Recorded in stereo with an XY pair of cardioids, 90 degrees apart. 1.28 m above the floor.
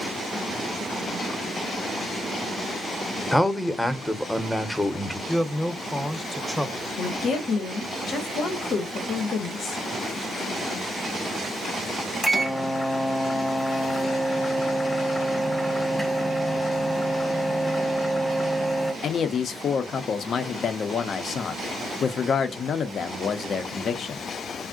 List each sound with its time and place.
3.3 s a man speaking: 10° left, 0.7 m
5.3 s a man speaking: 5° left, 0.8 m
7.0 s a woman speaking: 70° left, 0.9 m
12.2 s a microwave: 5° left, 1.0 m
19.0 s a man speaking: 60° left, 0.6 m